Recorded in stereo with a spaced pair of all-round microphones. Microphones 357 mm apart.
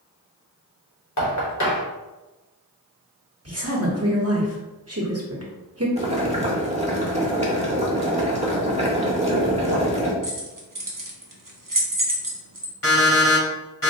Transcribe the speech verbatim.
Be silent for your life, she whispered. Here.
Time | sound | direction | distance
1.2 | knocking | 50° left (ahead or behind) | 1.2 m
3.5 | a woman speaking | 40° right (ahead or behind) | 1.0 m
6.0 | boiling | 20° right (ahead or behind) | 0.8 m
10.2 | keys jangling | 60° right (ahead or behind) | 0.7 m
12.8 | an alarm clock | 65° left (ahead or behind) | 1.7 m